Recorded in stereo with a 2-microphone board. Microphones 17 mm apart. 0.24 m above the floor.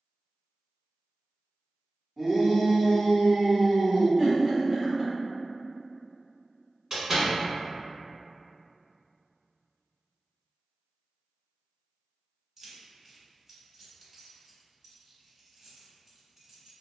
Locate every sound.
2.2 s a shout: centre (ahead or behind), 1.0 m; by 4.1 s 60° right (ahead or behind), 1.9 m
4.2 s a giggle: 45° right (ahead or behind), 1.5 m
6.9 s a door slam: 25° right (ahead or behind), 1.3 m
12.6 s keys jangling: 20° right (ahead or behind), 1.0 m